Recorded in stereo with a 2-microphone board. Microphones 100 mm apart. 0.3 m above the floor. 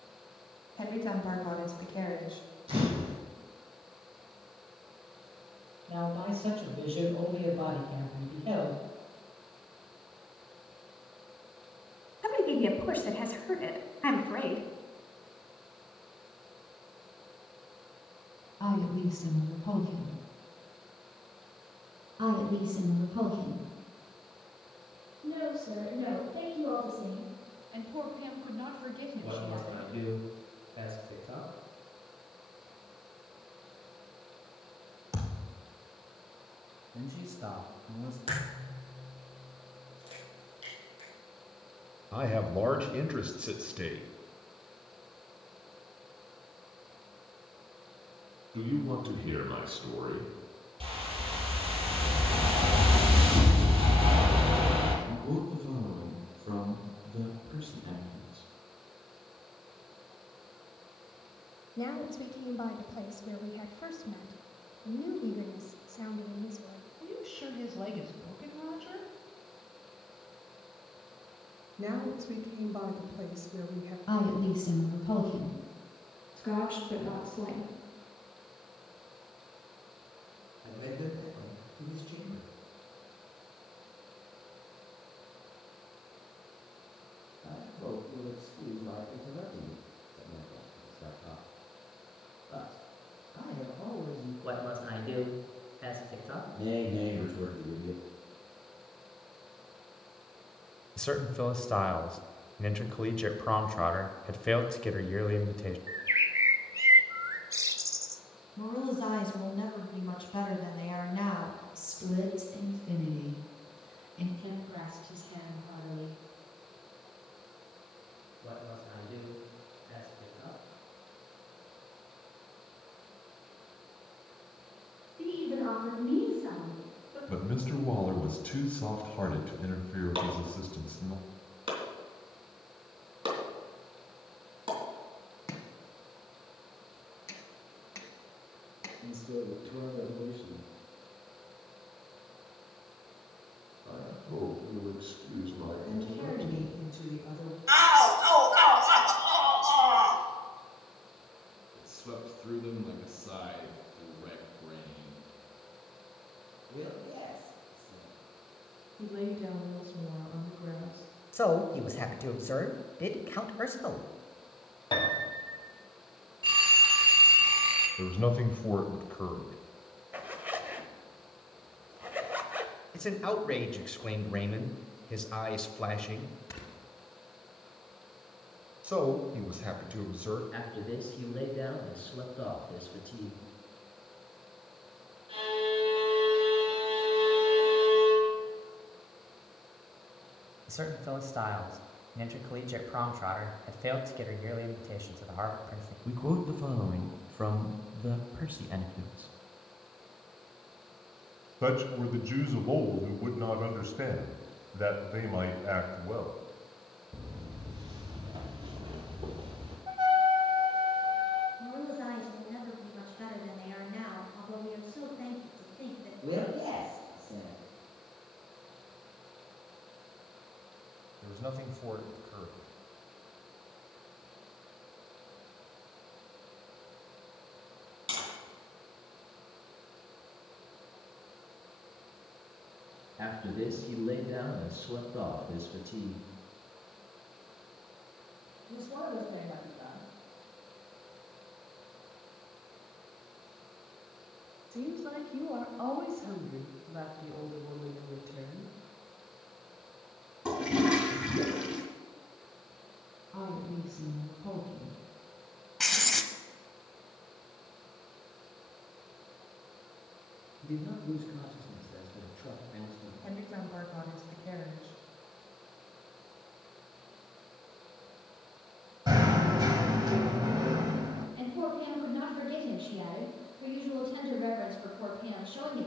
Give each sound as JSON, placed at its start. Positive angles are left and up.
{"t": 0.8, "sound": "a woman speaking", "side_deg": 50, "distance_m": 2.5}
{"t": 2.7, "sound": "a camera shutter", "side_deg": -70, "distance_m": 5.5}
{"t": 5.9, "sound": "a man speaking", "side_deg": -75, "distance_m": 5.5}
{"t": 12.2, "sound": "a woman speaking", "side_deg": 20, "distance_m": 1.7}
{"t": 18.6, "sound": "a woman speaking", "side_deg": 35, "distance_m": 2.0}
{"t": 22.2, "sound": "a woman speaking", "side_deg": -50, "distance_m": 3.5}
{"t": 25.2, "sound": "a woman speaking", "side_deg": -45, "distance_m": 3.5}
{"t": 27.7, "sound": "a woman speaking", "side_deg": -50, "distance_m": 1.8}
{"t": 29.2, "sound": "a man speaking", "side_deg": -70, "distance_m": 4.5}
{"t": 35.1, "sound": "a thud", "side_deg": -30, "distance_m": 2.0}
{"t": 36.9, "sound": "a man speaking", "side_deg": -35, "distance_m": 1.4}
{"t": 38.3, "sound": "a crack", "side_deg": -85, "distance_m": 3.5}
{"t": 42.1, "sound": "a man speaking", "side_deg": -10, "distance_m": 0.9}
{"t": 48.5, "sound": "a man speaking", "side_deg": -65, "distance_m": 2.5}
{"t": 50.8, "sound": "a whoosh", "side_deg": -75, "distance_m": 4.0}
{"t": 55.0, "sound": "a man speaking", "side_deg": -65, "distance_m": 4.0}
{"t": 61.8, "sound": "a woman speaking", "side_deg": 40, "distance_m": 1.2}
{"t": 67.0, "sound": "a woman speaking", "side_deg": -5, "distance_m": 1.1}
{"t": 71.8, "sound": "a woman speaking", "side_deg": -30, "distance_m": 1.6}
{"t": 74.1, "sound": "a woman speaking", "side_deg": 45, "distance_m": 1.7}
{"t": 76.4, "sound": "a woman speaking", "side_deg": 10, "distance_m": 5.0}
{"t": 80.6, "sound": "a man speaking", "side_deg": -55, "distance_m": 3.5}
{"t": 87.4, "sound": "a man speaking", "side_deg": 40, "distance_m": 4.0}
{"t": 94.4, "sound": "a man speaking", "side_deg": -20, "distance_m": 3.0}
{"t": 96.5, "sound": "a man speaking", "side_deg": -50, "distance_m": 5.5}
{"t": 101.0, "sound": "a man speaking", "side_deg": 5, "distance_m": 0.9}
{"t": 105.9, "sound": "a bird", "side_deg": -30, "distance_m": 0.5}
{"t": 108.6, "sound": "a woman speaking", "side_deg": 55, "distance_m": 3.0}
{"t": 111.8, "sound": "a woman speaking", "side_deg": -10, "distance_m": 5.0}
{"t": 114.4, "sound": "a woman speaking", "side_deg": -55, "distance_m": 4.5}
{"t": 118.4, "sound": "a man speaking", "side_deg": -25, "distance_m": 4.5}
{"t": 125.2, "sound": "a woman speaking", "side_deg": -10, "distance_m": 6.0}
{"t": 127.3, "sound": "a man speaking", "side_deg": 15, "distance_m": 1.7}
{"t": 130.2, "sound": "chopping", "side_deg": -65, "distance_m": 3.0}
{"t": 135.5, "sound": "chopping", "side_deg": 30, "distance_m": 1.7}
{"t": 139.0, "sound": "a man speaking", "side_deg": -65, "distance_m": 3.0}
{"t": 143.8, "sound": "a man speaking", "side_deg": -65, "distance_m": 3.5}
{"t": 145.8, "sound": "a woman speaking", "side_deg": 30, "distance_m": 4.5}
{"t": 147.7, "sound": "a shout", "side_deg": -35, "distance_m": 1.6}
{"t": 151.8, "sound": "a man speaking", "side_deg": -5, "distance_m": 3.5}
{"t": 156.7, "sound": "a man speaking", "side_deg": -65, "distance_m": 4.0}
{"t": 159.0, "sound": "a woman speaking", "side_deg": -20, "distance_m": 4.5}
{"t": 161.3, "sound": "a man speaking", "side_deg": 25, "distance_m": 1.0}
{"t": 164.9, "sound": "a piano", "side_deg": 50, "distance_m": 2.0}
{"t": 166.4, "sound": "a phone ringing", "side_deg": -60, "distance_m": 1.4}
{"t": 168.0, "sound": "a man speaking", "side_deg": 15, "distance_m": 1.1}
{"t": 170.1, "sound": "a zipper", "side_deg": -20, "distance_m": 0.8}
{"t": 172.9, "sound": "a man speaking", "side_deg": 5, "distance_m": 1.1}
{"t": 176.5, "sound": "snoring", "side_deg": 30, "distance_m": 2.5}
{"t": 178.8, "sound": "a man speaking", "side_deg": -15, "distance_m": 1.2}
{"t": 180.5, "sound": "a man speaking", "side_deg": 15, "distance_m": 3.0}
{"t": 185.3, "sound": "a violin", "side_deg": -65, "distance_m": 4.5}
{"t": 190.7, "sound": "a man speaking", "side_deg": -30, "distance_m": 1.1}
{"t": 196.1, "sound": "a man speaking", "side_deg": -20, "distance_m": 0.9}
{"t": 201.6, "sound": "a man speaking", "side_deg": -30, "distance_m": 1.2}
{"t": 207.1, "sound": "footsteps", "side_deg": -45, "distance_m": 1.9}
{"t": 209.9, "sound": "a trumpet", "side_deg": -55, "distance_m": 1.4}
{"t": 211.6, "sound": "a woman speaking", "side_deg": 15, "distance_m": 4.0}
{"t": 216.2, "sound": "a man speaking", "side_deg": -65, "distance_m": 3.0}
{"t": 221.2, "sound": "a man speaking", "side_deg": -35, "distance_m": 1.1}
{"t": 228.1, "sound": "tapping", "side_deg": -60, "distance_m": 2.5}
{"t": 233.2, "sound": "a man speaking", "side_deg": -30, "distance_m": 1.7}
{"t": 238.7, "sound": "a woman speaking", "side_deg": -55, "distance_m": 4.5}
{"t": 244.7, "sound": "a woman speaking", "side_deg": -25, "distance_m": 1.2}
{"t": 250.4, "sound": "a toilet flushing", "side_deg": -10, "distance_m": 2.5}
{"t": 253.3, "sound": "a woman speaking", "side_deg": 0, "distance_m": 2.5}
{"t": 255.8, "sound": "writing", "side_deg": 5, "distance_m": 0.9}
{"t": 260.6, "sound": "a man speaking", "side_deg": 10, "distance_m": 4.0}
{"t": 263.2, "sound": "a woman speaking", "side_deg": 20, "distance_m": 1.5}
{"t": 269.1, "sound": "knocking", "side_deg": -45, "distance_m": 1.4}
{"t": 271.4, "sound": "a woman speaking", "side_deg": -60, "distance_m": 5.5}